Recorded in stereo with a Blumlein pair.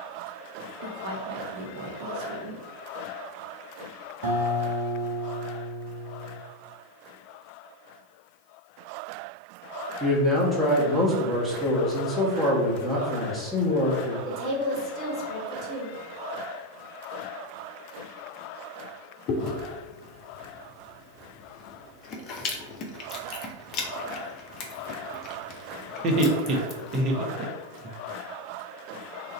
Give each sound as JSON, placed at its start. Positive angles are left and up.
{"t": 0.8, "sound": "a woman speaking", "azimuth_deg": -50, "distance_m": 0.7}
{"t": 4.2, "sound": "a guitar", "azimuth_deg": -65, "distance_m": 0.8}
{"t": 10.0, "sound": "a man speaking", "azimuth_deg": -5, "distance_m": 1.1}
{"t": 14.2, "sound": "a woman speaking", "azimuth_deg": 35, "distance_m": 1.0}
{"t": 19.3, "sound": "chewing", "azimuth_deg": 35, "distance_m": 0.5}
{"t": 26.0, "sound": "laughter", "azimuth_deg": -35, "distance_m": 0.6}